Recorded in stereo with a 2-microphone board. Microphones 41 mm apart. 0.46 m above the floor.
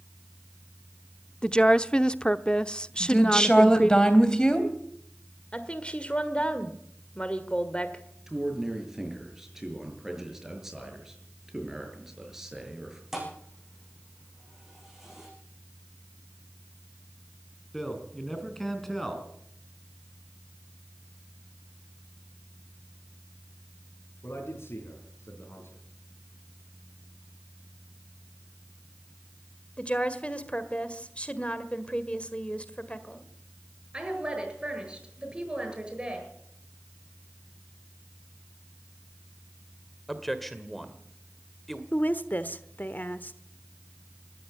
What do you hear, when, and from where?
1.4 s a woman speaking: 20° left (ahead or behind), 0.7 m
3.0 s a woman speaking: 20° left (ahead or behind), 3 m
5.5 s a woman speaking: 25° left (ahead or behind), 1.8 m
8.3 s a man speaking: 10° right (ahead or behind), 6.5 m
13.1 s a thud: 10° right (ahead or behind), 8 m
17.7 s a man speaking: 5° left (ahead or behind), 4.5 m
24.2 s a man speaking: 80° left, 5 m
29.8 s a woman speaking: 30° left (ahead or behind), 1.9 m
33.9 s a woman speaking: 20° right (ahead or behind), 8.5 m
40.1 s a man speaking: 5° left (ahead or behind), 2 m
41.9 s a woman speaking: 45° left (ahead or behind), 1.1 m